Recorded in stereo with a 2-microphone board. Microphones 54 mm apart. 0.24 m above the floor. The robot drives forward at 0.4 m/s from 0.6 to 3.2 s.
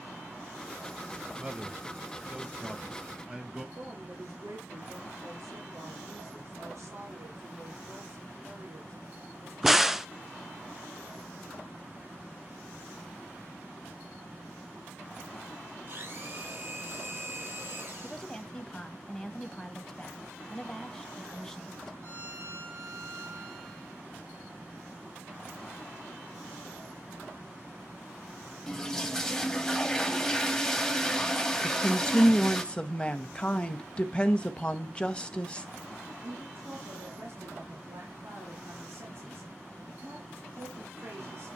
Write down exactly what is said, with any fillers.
Mother, so troubled. I am going. Told that his grace was going to fall sick while Jesus had sorrow to those blessed areas. He was with Anthony Pye, and Anthony Pye looked back, unabashed and unashamed. The continuance of mankind depends upon justice.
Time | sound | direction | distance
1.4 | a man speaking | 20° right (ahead or behind) | 1.0 m
3.8 | a woman speaking | 70° right (ahead or behind) | 5.5 m
9.6 | a crack | 5° right (ahead or behind) | 0.5 m
15.9 | a blender | 50° right (ahead or behind) | 5 m
18.0 | a woman speaking | 10° left (ahead or behind) | 1.6 m
22.0 | a violin | 45° right (ahead or behind) | 4 m
28.7 | a toilet flushing | 10° left (ahead or behind) | 1.4 m
31.6 | a woman speaking | 20° left (ahead or behind) | 1.1 m
36.2 | a woman speaking | 65° right (ahead or behind) | 3 m